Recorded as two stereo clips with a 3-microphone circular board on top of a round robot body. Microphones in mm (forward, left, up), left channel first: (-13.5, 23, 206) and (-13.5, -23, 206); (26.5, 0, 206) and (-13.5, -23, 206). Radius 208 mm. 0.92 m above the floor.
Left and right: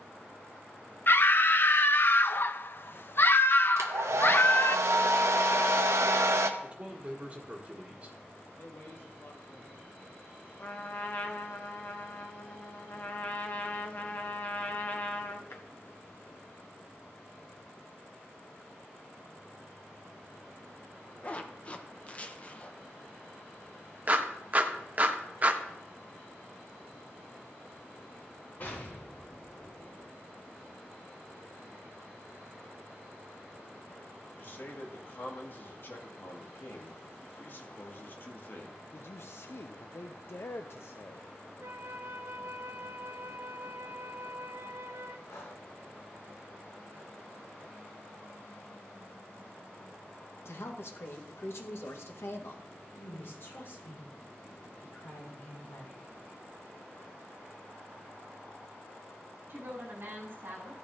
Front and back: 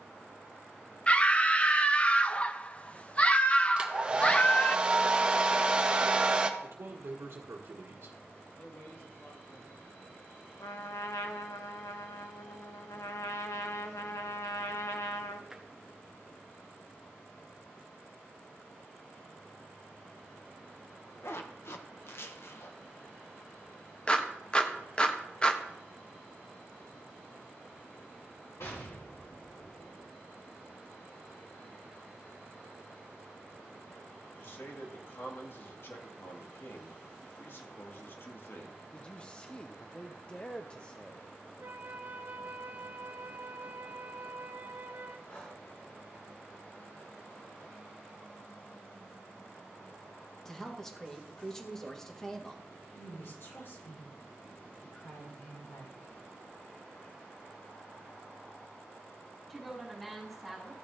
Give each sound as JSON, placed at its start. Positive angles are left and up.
{"t": 1.1, "sound": "a scream", "azimuth_deg": 85, "distance_m": 0.7}
{"t": 3.8, "sound": "a hair dryer", "azimuth_deg": -80, "distance_m": 0.8}
{"t": 6.6, "sound": "a man speaking", "azimuth_deg": -150, "distance_m": 1.4}
{"t": 8.6, "sound": "a man speaking", "azimuth_deg": 60, "distance_m": 2.5}
{"t": 10.6, "sound": "a trumpet", "azimuth_deg": 35, "distance_m": 0.6}
{"t": 15.5, "sound": "tapping", "azimuth_deg": 125, "distance_m": 0.7}
{"t": 21.2, "sound": "a zipper", "azimuth_deg": 35, "distance_m": 1.2}
{"t": 24.1, "sound": "a clap", "azimuth_deg": -35, "distance_m": 1.2}
{"t": 28.6, "sound": "an explosion", "azimuth_deg": 40, "distance_m": 4.5}
{"t": 34.4, "sound": "a man speaking", "azimuth_deg": 55, "distance_m": 2.5}
{"t": 38.9, "sound": "a man speaking", "azimuth_deg": 95, "distance_m": 0.7}
{"t": 41.6, "sound": "a flute", "azimuth_deg": -110, "distance_m": 0.9}
{"t": 45.3, "sound": "breathing", "azimuth_deg": 80, "distance_m": 1.6}
{"t": 50.5, "sound": "a woman speaking", "azimuth_deg": 110, "distance_m": 1.8}
{"t": 52.9, "sound": "a woman speaking", "azimuth_deg": 55, "distance_m": 5.0}
{"t": 59.5, "sound": "a woman speaking", "azimuth_deg": -55, "distance_m": 5.5}